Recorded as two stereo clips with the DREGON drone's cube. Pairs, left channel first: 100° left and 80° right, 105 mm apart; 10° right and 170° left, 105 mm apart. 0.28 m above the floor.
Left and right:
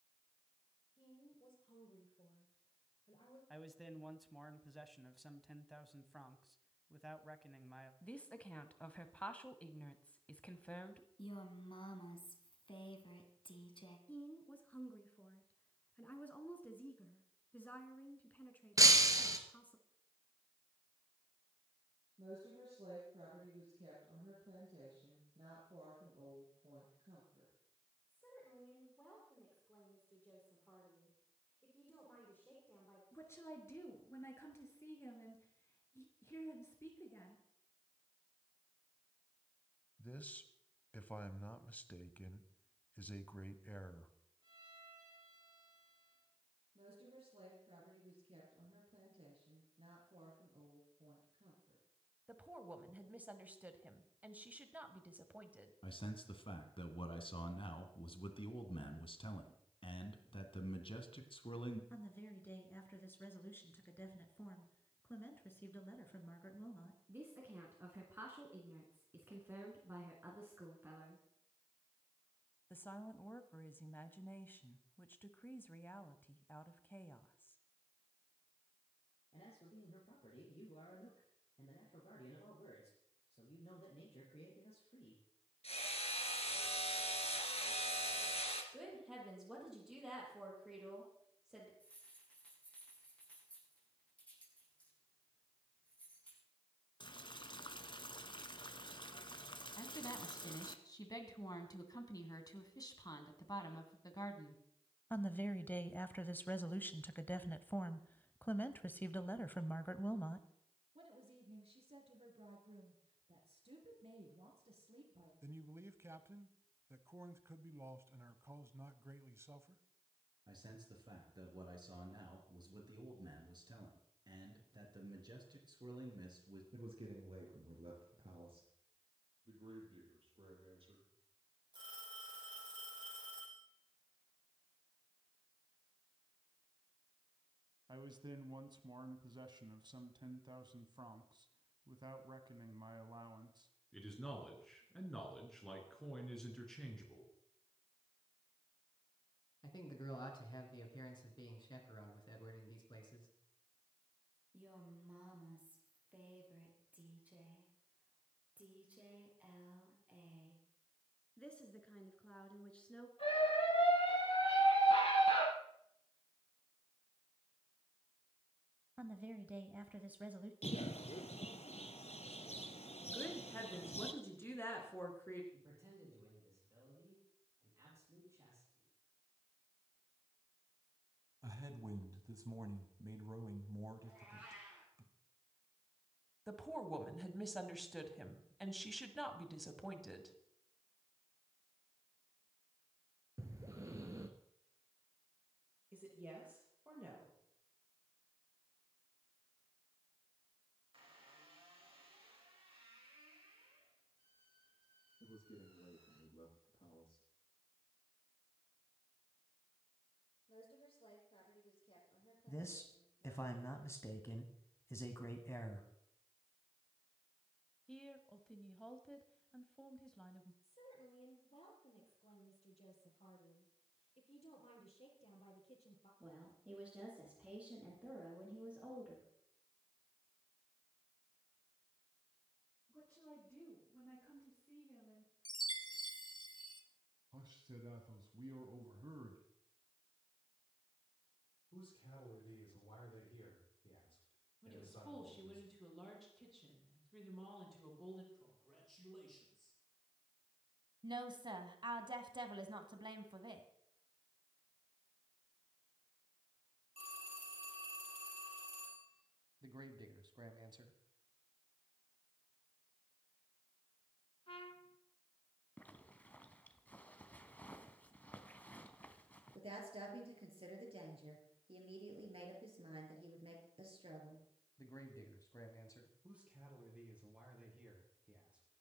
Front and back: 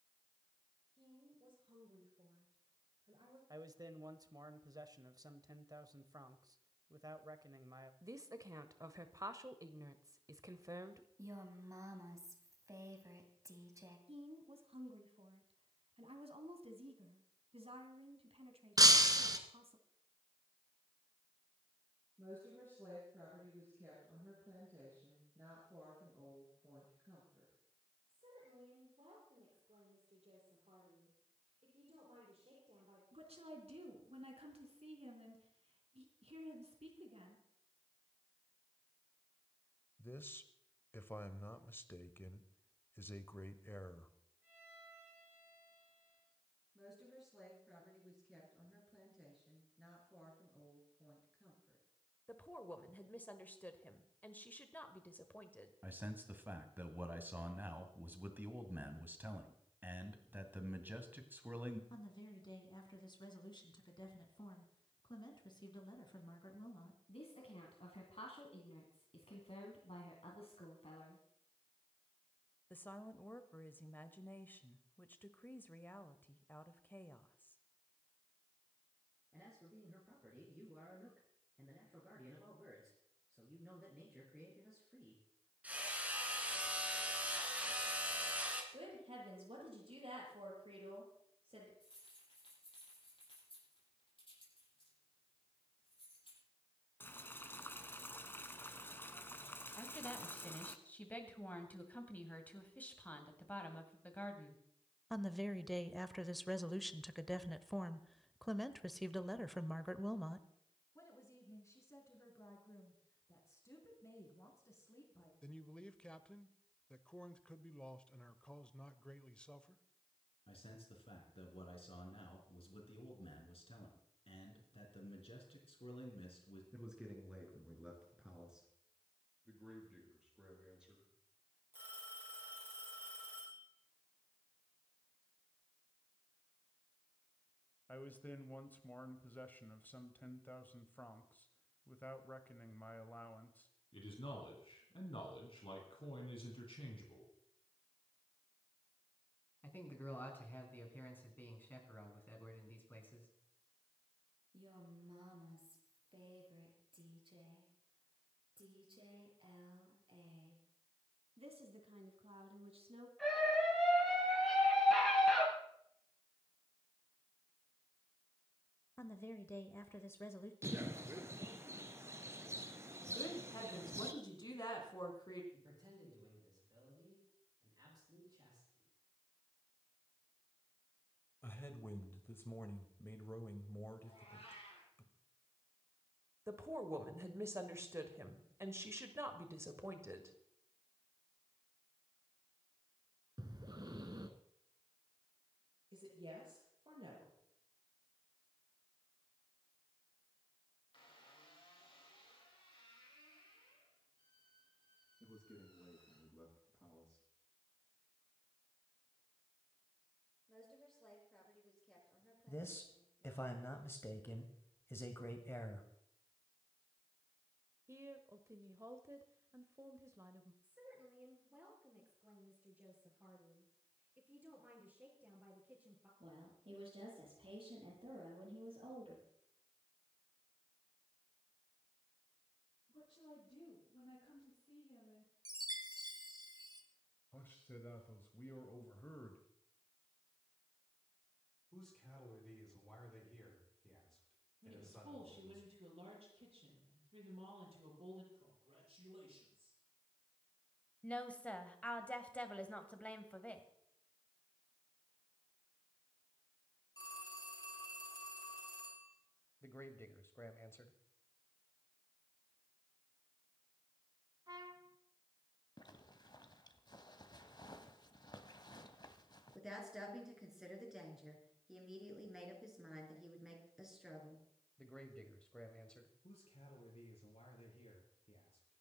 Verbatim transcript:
He was hungry for it, and I was... I was then once more in possession of some ten thousand francs, without reckoning my... This account of her partial ignorance is confirmed... Your mama's favorite D J. He was hungry for it, and I was almost as eager, desiring to penetrate as possible. Most of her slave property was kept on her plantation, not far from Old Point Comfort. Certainly, and welcome, exclaimed Mister Joseph heartily. If you don't mind a shakedown by... What shall I do when I come to see him and hear him speak again? This, if I am not mistaken, is a great error. Most of her slave property was kept on her plantation, not far from Old Point Comfort. The poor woman had misunderstood him, and she should not be disappointed. I sensed the fact that what I saw now was what the old man was telling, and that the majestic swirling... On the very day after this resolution took a definite form, Clement received a letter from Margaret Wilmot. This account of her partial ignorance is confirmed by her other schoolfellow. The silent worker is imagination, which decrees reality out of chaos. And as for being her property, you are a nook, and the natural guardian of all birds, so you know that nature created us free. Good heavens, what did you do that for, Creedle? Said... After that was finished, she begged Huarn to accompany her to a fish pond at the bottom of the garden. On the very day after this resolution took a definite form, Clement received a letter from Margaret Wilmot. When it was evening, she said to her bridegroom, "That stupid maid wants to sleep by..." "Then you believe, Captain, that Corinth could be lost and our cause not greatly suffer?" I sensed the fact that what I saw now was what the old man was telling, and that the majestic swirling mist was... It was getting late when we left the palace. "The gravediggers," Greg answered. I was then once more in possession of some ten thousand francs, without reckoning my allowance. It is knowledge, and knowledge, like coin, is interchangeable. I think the girl ought to have the appearance of being chaperoned with Edward in these places. Your mama's favorite D J. D J L A. This is the kind of cloud in which snow... On the very day after this resolution... Good heavens, what did you do that for, Creed? He pretended to invisibility and absolute chastity. A headwind this morning made rowing more difficult. The poor woman had misunderstood him, and she should not be disappointed. Is it yes or no? It was getting late when we left the palace. Most of her slave property was kept on her plantation. This, if I am not mistaken, is a great error. Here Ultigny halted and formed his line of... Certainly, and welcome, exclaimed Mister Joseph heartily. If you don't mind a shakedown by the kitchen fire... Well, he was just as patient and thorough when he was older. What shall I do when I come to see him and... Hush, said Athos, we are overheard. Whose cattle are these, and why are they here? He asked. When it was full, she went into a large kitchen and threw them all into a bowl of... Congratulations. No, sir, our deaf devil is not to blame for this. The gravediggers, Graham answered. Without stopping to consider the danger, he immediately made up his mind that he would make a struggle. The gravediggers, Graham answered. Whose cattle are these, and why are they here? He asked.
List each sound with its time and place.
1.0 s a woman speaking: 135° left, 5.5 m
3.5 s a man speaking: 170° right, 1.1 m
8.0 s a woman speaking: 165° left, 1.0 m
11.2 s a woman speaking: 115° left, 2.5 m
14.1 s a woman speaking: 175° left, 2 m
18.8 s breaking glass: 135° right, 1.3 m
22.2 s a woman speaking: 125° right, 7 m
28.1 s a woman speaking: 175° left, 7.5 m
33.1 s a woman speaking: 165° left, 3.5 m
40.0 s a man speaking: 40° left, 1.0 m
44.4 s a violin: 120° right, 7.5 m
46.8 s a woman speaking: 105° right, 5 m
52.3 s a woman speaking: 50° right, 1.4 m
55.8 s a man speaking: 100° left, 1.9 m
61.9 s a woman speaking: 30° left, 3 m
67.1 s a woman speaking: 10° right, 2.5 m
72.7 s a woman speaking: 45° left, 1.0 m
79.3 s a man speaking: 80° left, 4.5 m
85.6 s hammering: 95° left, 2 m
88.7 s a woman speaking: 165° right, 7.5 m
91.8 s keys jangling: 25° left, 7 m
97.0 s boiling: 60° left, 0.9 m
99.8 s a woman speaking: 60° left, 2.0 m
105.1 s a woman speaking: 80° left, 0.9 m
111.0 s a woman speaking: 70° right, 4.5 m
115.4 s a man speaking: 80° right, 0.9 m
120.5 s a man speaking: 35° right, 4 m
126.7 s a man speaking: 110° right, 3.5 m
129.4 s a man speaking: 110° right, 7 m
131.7 s a phone ringing: 120° right, 8.5 m
137.9 s a man speaking: 80° right, 1.3 m
143.9 s a man speaking: 15° left, 3.5 m
149.6 s a man speaking: 60° left, 4 m
154.5 s a woman speaking: 155° right, 5 m
161.4 s a woman speaking: straight behind, 3 m
163.2 s a scream: 75° left, 7 m
169.0 s a woman speaking: 35° right, 1.0 m
170.6 s a bird: 105° left, 1.0 m
173.1 s a woman speaking: 35° left, 3.5 m
175.5 s a man speaking: 140° right, 7.5 m
181.4 s a man speaking: 65° right, 1.8 m
184.0 s a cat meowing: straight ahead, 7 m
186.5 s a woman speaking: 170° right, 1.6 m
193.4 s breathing: 140° right, 1.3 m
195.9 s a woman speaking: 155° right, 6.5 m
200.9 s a squeak: 50° right, 4.5 m
205.2 s a man speaking: 65° left, 9.5 m
210.5 s a woman speaking: 70° left, 9.5 m
212.5 s a man speaking: 45° left, 1.5 m
217.9 s a woman speaking: 175° left, 1.2 m
220.6 s a woman speaking: 95° left, 5.5 m
226.2 s a woman speaking: 160° right, 9 m
232.9 s a woman speaking: 25° left, 6 m
235.4 s a chime: 130° left, 1.6 m
237.3 s a man speaking: 75° right, 1.5 m
241.7 s a man speaking: 75° left, 8.5 m
244.6 s a woman speaking: 170° right, 7.5 m
248.3 s a man speaking: 170° right, 9 m
251.0 s a woman speaking: 85° right, 1.7 m
257.0 s a phone ringing: 65° right, 5 m
259.6 s a man speaking: 70° right, 1.5 m
264.5 s a trumpet: 120° left, 0.9 m
265.8 s a zipper: 25° left, 1.1 m
269.6 s a woman speaking: 105° right, 4.5 m
274.8 s a man speaking: 65° left, 1.5 m
276.2 s a man speaking: straight ahead, 6 m